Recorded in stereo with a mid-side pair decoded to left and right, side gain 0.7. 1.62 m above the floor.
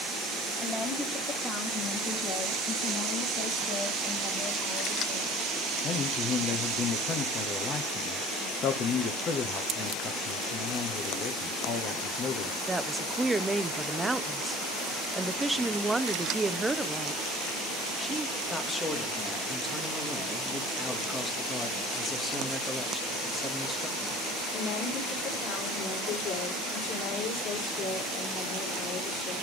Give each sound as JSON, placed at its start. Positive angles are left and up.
{"t": 0.6, "sound": "a woman speaking", "azimuth_deg": 25, "distance_m": 3.0}
{"t": 5.8, "sound": "a man speaking", "azimuth_deg": 45, "distance_m": 1.0}
{"t": 12.7, "sound": "a woman speaking", "azimuth_deg": -10, "distance_m": 0.7}
{"t": 18.5, "sound": "a man speaking", "azimuth_deg": 20, "distance_m": 1.8}
{"t": 24.5, "sound": "a woman speaking", "azimuth_deg": 55, "distance_m": 3.5}